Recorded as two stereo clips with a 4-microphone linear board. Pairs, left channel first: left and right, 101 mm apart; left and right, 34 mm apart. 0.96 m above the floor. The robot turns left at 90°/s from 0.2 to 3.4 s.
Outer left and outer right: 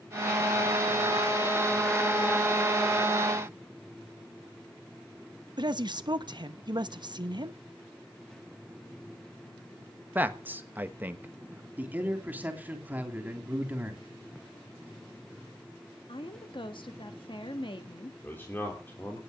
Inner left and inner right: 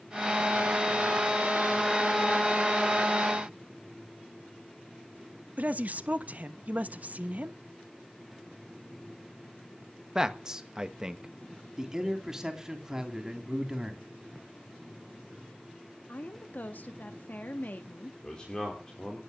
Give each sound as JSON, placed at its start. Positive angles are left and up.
{"t": 5.6, "sound": "a woman speaking", "side_deg": -50, "distance_m": 1.2}
{"t": 10.2, "sound": "a man speaking", "side_deg": -20, "distance_m": 1.3}
{"t": 11.8, "sound": "a man speaking", "side_deg": -15, "distance_m": 3.0}
{"t": 16.1, "sound": "a woman speaking", "side_deg": 55, "distance_m": 1.5}
{"t": 18.2, "sound": "a man speaking", "side_deg": 20, "distance_m": 2.5}